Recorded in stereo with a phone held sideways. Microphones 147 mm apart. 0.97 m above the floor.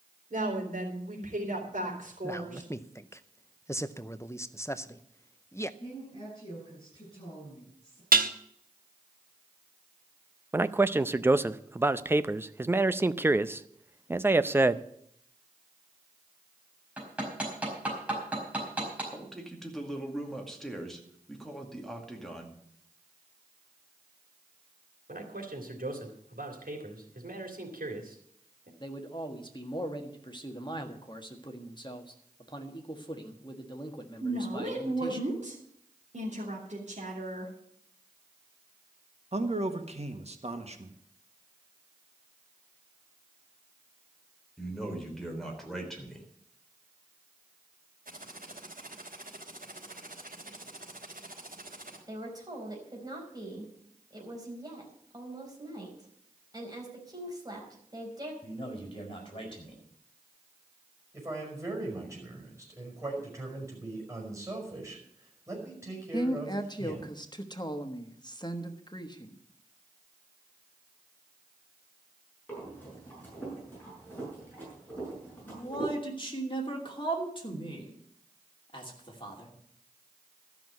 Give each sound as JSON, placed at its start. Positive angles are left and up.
{"t": 0.3, "sound": "a woman speaking", "side_deg": -65, "distance_m": 4.0}
{"t": 2.2, "sound": "a man speaking", "side_deg": 20, "distance_m": 0.6}
{"t": 5.8, "sound": "a woman speaking", "side_deg": 35, "distance_m": 8.5}
{"t": 8.1, "sound": "dishes clattering", "side_deg": -80, "distance_m": 0.9}
{"t": 10.5, "sound": "a man speaking", "side_deg": -15, "distance_m": 0.5}
{"t": 17.0, "sound": "hammering", "side_deg": -10, "distance_m": 5.0}
{"t": 19.1, "sound": "a man speaking", "side_deg": 5, "distance_m": 2.0}
{"t": 25.1, "sound": "a man speaking", "side_deg": -85, "distance_m": 3.0}
{"t": 28.8, "sound": "a man speaking", "side_deg": 30, "distance_m": 1.6}
{"t": 34.2, "sound": "a woman speaking", "side_deg": -55, "distance_m": 3.0}
{"t": 39.3, "sound": "a man speaking", "side_deg": -45, "distance_m": 1.5}
{"t": 44.6, "sound": "a man speaking", "side_deg": 0, "distance_m": 3.5}
{"t": 48.0, "sound": "typing on a keyboard", "side_deg": -80, "distance_m": 3.5}
{"t": 52.1, "sound": "a woman speaking", "side_deg": -25, "distance_m": 4.5}
{"t": 58.4, "sound": "a man speaking", "side_deg": 35, "distance_m": 5.5}
{"t": 61.1, "sound": "a man speaking", "side_deg": -20, "distance_m": 5.5}
{"t": 66.1, "sound": "a woman speaking", "side_deg": 30, "distance_m": 1.2}
{"t": 72.5, "sound": "breathing", "side_deg": 15, "distance_m": 7.0}
{"t": 75.5, "sound": "a man speaking", "side_deg": 35, "distance_m": 2.5}